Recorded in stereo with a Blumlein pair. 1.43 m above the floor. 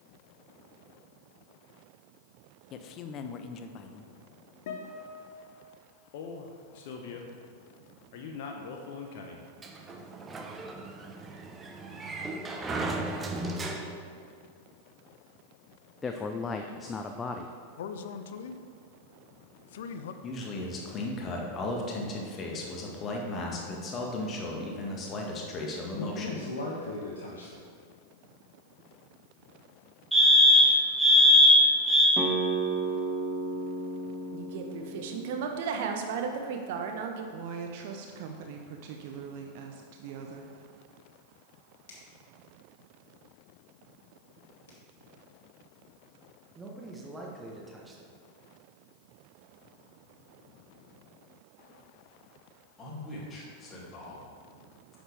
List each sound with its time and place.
2.7 s a man speaking: 35° left, 0.8 m
4.7 s a guitar: 50° left, 1.0 m
6.1 s a man speaking: 50° left, 0.8 m
9.6 s a sliding door: 20° right, 0.9 m
16.0 s a man speaking: 20° left, 0.5 m
17.8 s a man speaking: 55° left, 0.6 m
20.2 s a man speaking: 25° left, 1.8 m
25.9 s a man speaking: 65° left, 1.2 m
30.1 s a fire alarm: 5° right, 2.0 m
32.2 s a guitar: 5° right, 1.1 m
34.3 s a woman speaking: 50° right, 1.1 m
37.3 s a woman speaking: 50° right, 0.7 m
41.9 s a finger snap: 55° left, 2.5 m
46.5 s a man speaking: 15° right, 1.3 m
52.8 s a man speaking: 20° left, 3 m